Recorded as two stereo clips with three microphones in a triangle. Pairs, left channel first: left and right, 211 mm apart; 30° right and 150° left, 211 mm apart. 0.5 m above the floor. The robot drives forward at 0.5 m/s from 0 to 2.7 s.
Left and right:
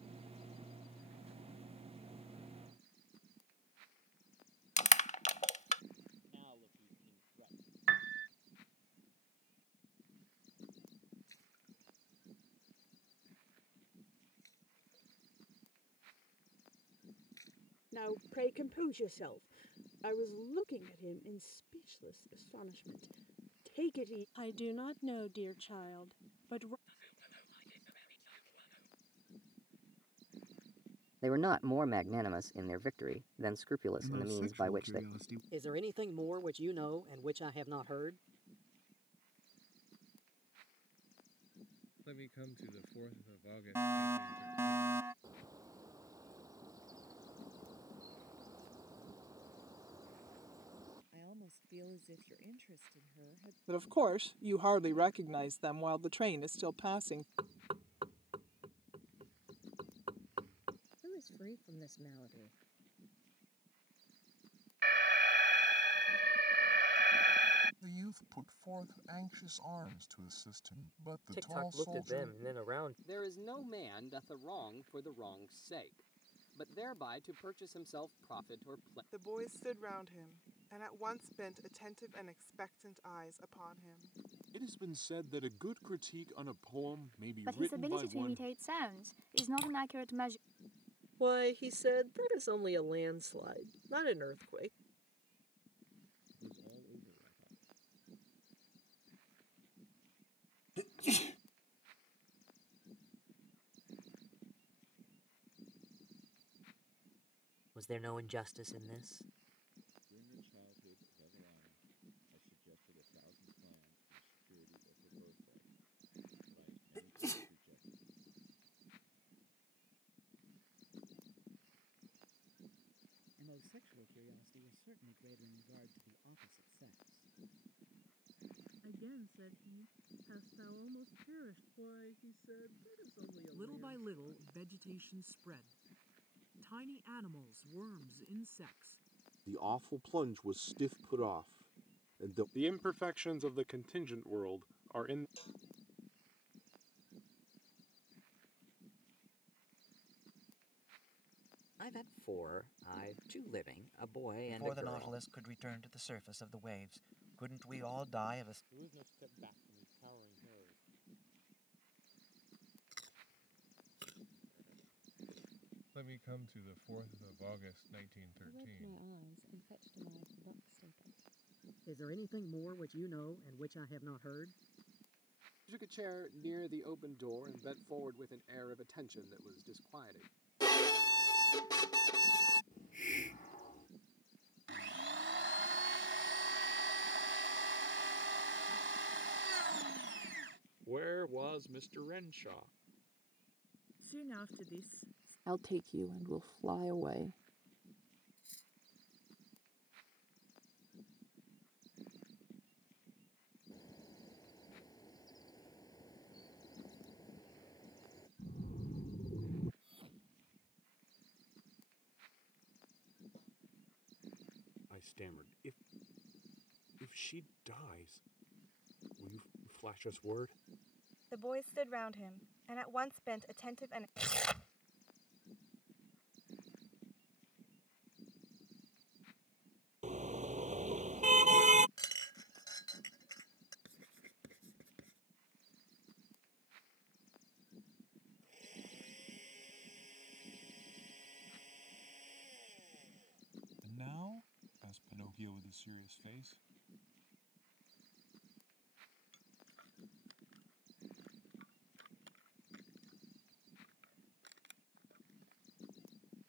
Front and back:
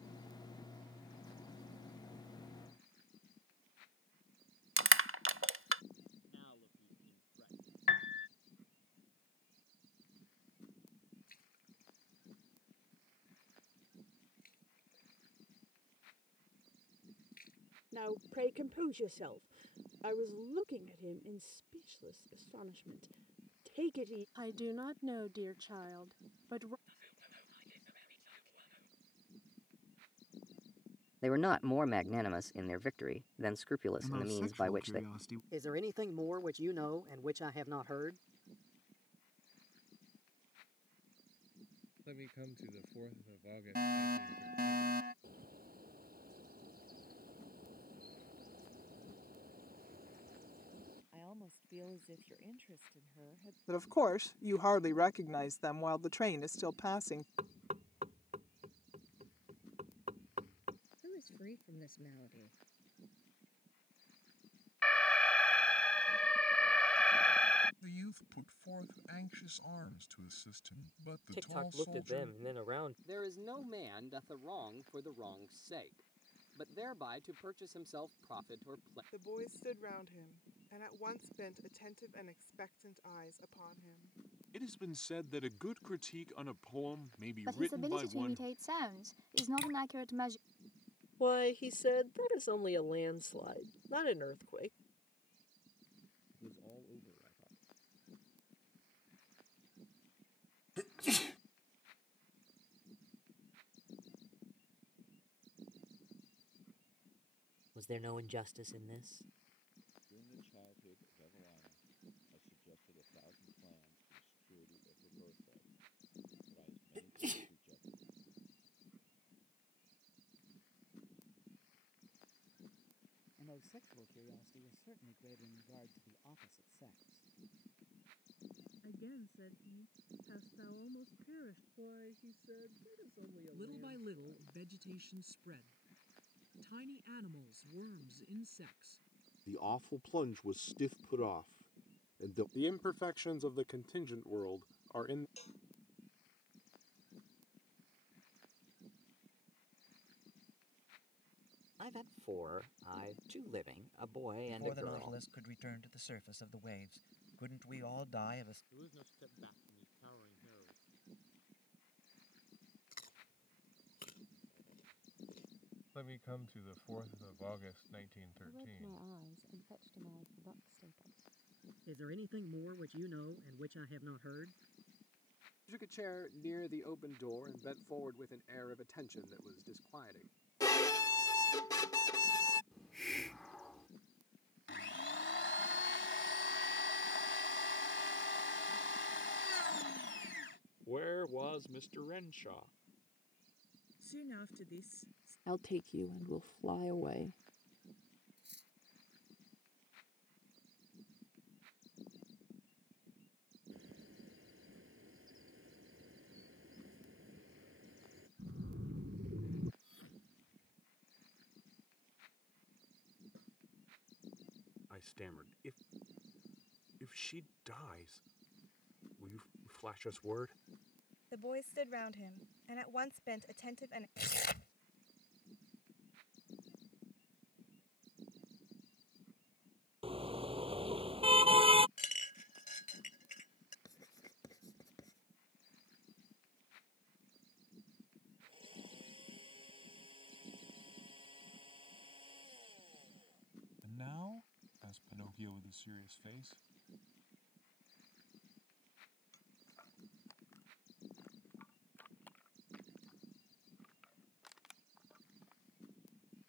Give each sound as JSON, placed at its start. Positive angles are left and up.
{"t": 4.8, "sound": "crushing", "azimuth_deg": 145}
{"t": 6.3, "sound": "a man speaking", "azimuth_deg": -35}
{"t": 7.9, "sound": "a piano", "azimuth_deg": -75}
{"t": 11.3, "sound": "a splash", "azimuth_deg": 15}
{"t": 17.9, "sound": "a woman speaking", "azimuth_deg": 115}
{"t": 24.4, "sound": "a woman speaking", "azimuth_deg": 105}
{"t": 26.9, "sound": "whispering", "azimuth_deg": 120}
{"t": 31.2, "sound": "a man speaking", "azimuth_deg": -120}
{"t": 34.0, "sound": "a man speaking", "azimuth_deg": -120}
{"t": 35.5, "sound": "a man speaking", "azimuth_deg": -140}
{"t": 42.1, "sound": "a man speaking", "azimuth_deg": 110}
{"t": 43.8, "sound": "a fire alarm", "azimuth_deg": -170}
{"t": 45.2, "sound": "a bird", "azimuth_deg": -165}
{"t": 51.1, "sound": "a woman speaking", "azimuth_deg": -125}
{"t": 53.7, "sound": "a woman speaking", "azimuth_deg": -85}
{"t": 57.4, "sound": "knocking", "azimuth_deg": -155}
{"t": 61.0, "sound": "a woman speaking", "azimuth_deg": 15}
{"t": 64.8, "sound": "an alarm", "azimuth_deg": -115}
{"t": 67.8, "sound": "a man speaking", "azimuth_deg": -20}
{"t": 71.3, "sound": "a man speaking", "azimuth_deg": -155}
{"t": 73.0, "sound": "a man speaking", "azimuth_deg": 120}
{"t": 79.1, "sound": "a woman speaking", "azimuth_deg": 0}
{"t": 84.5, "sound": "a man speaking", "azimuth_deg": -110}
{"t": 87.5, "sound": "a woman speaking", "azimuth_deg": -155}
{"t": 89.4, "sound": "dripping", "azimuth_deg": 150}
{"t": 91.2, "sound": "a woman speaking", "azimuth_deg": -70}
{"t": 96.3, "sound": "a man speaking", "azimuth_deg": -105}
{"t": 100.8, "sound": "a sneeze", "azimuth_deg": 60}
{"t": 107.8, "sound": "a man speaking", "azimuth_deg": -175}
{"t": 110.1, "sound": "a man speaking", "azimuth_deg": -90}
{"t": 117.0, "sound": "a sneeze", "azimuth_deg": 155}
{"t": 123.4, "sound": "a man speaking", "azimuth_deg": -105}
{"t": 128.8, "sound": "a woman speaking", "azimuth_deg": -65}
{"t": 131.8, "sound": "a woman speaking", "azimuth_deg": 110}
{"t": 133.5, "sound": "a woman speaking", "azimuth_deg": -170}
{"t": 139.5, "sound": "a man speaking", "azimuth_deg": -40}
{"t": 142.6, "sound": "a man speaking", "azimuth_deg": -15}
{"t": 145.4, "sound": "a cowbell", "azimuth_deg": 30}
{"t": 151.8, "sound": "a man speaking", "azimuth_deg": 110}
{"t": 154.5, "sound": "a man speaking", "azimuth_deg": 0}
{"t": 158.7, "sound": "a man speaking", "azimuth_deg": -40}
{"t": 162.9, "sound": "chewing", "azimuth_deg": -70}
{"t": 165.9, "sound": "a man speaking", "azimuth_deg": -110}
{"t": 168.4, "sound": "a woman speaking", "azimuth_deg": -135}
{"t": 171.9, "sound": "a man speaking", "azimuth_deg": 160}
{"t": 175.7, "sound": "a man speaking", "azimuth_deg": -75}
{"t": 180.6, "sound": "a violin", "azimuth_deg": 30}
{"t": 182.7, "sound": "a hiss", "azimuth_deg": 60}
{"t": 184.7, "sound": "a blender", "azimuth_deg": -60}
{"t": 190.9, "sound": "a man speaking", "azimuth_deg": -70}
{"t": 194.0, "sound": "a woman speaking", "azimuth_deg": 10}
{"t": 195.5, "sound": "a woman speaking", "azimuth_deg": -30}
{"t": 198.4, "sound": "cutlery clinking", "azimuth_deg": 115}
{"t": 203.7, "sound": "a bird", "azimuth_deg": 165}
{"t": 208.4, "sound": "a splash", "azimuth_deg": 140}
{"t": 209.8, "sound": "a thud", "azimuth_deg": -25}
{"t": 213.3, "sound": "a snare drum", "azimuth_deg": 150}
{"t": 214.9, "sound": "a man speaking", "azimuth_deg": 55}
{"t": 221.3, "sound": "a woman speaking", "azimuth_deg": 5}
{"t": 224.2, "sound": "tearing paper", "azimuth_deg": 5}
{"t": 230.0, "sound": "a car horn", "azimuth_deg": -145}
{"t": 232.0, "sound": "a clink", "azimuth_deg": 20}
{"t": 233.8, "sound": "writing", "azimuth_deg": -105}
{"t": 238.4, "sound": "a blender", "azimuth_deg": -145}
{"t": 243.8, "sound": "a man speaking", "azimuth_deg": -145}
{"t": 249.3, "sound": "footsteps", "azimuth_deg": -105}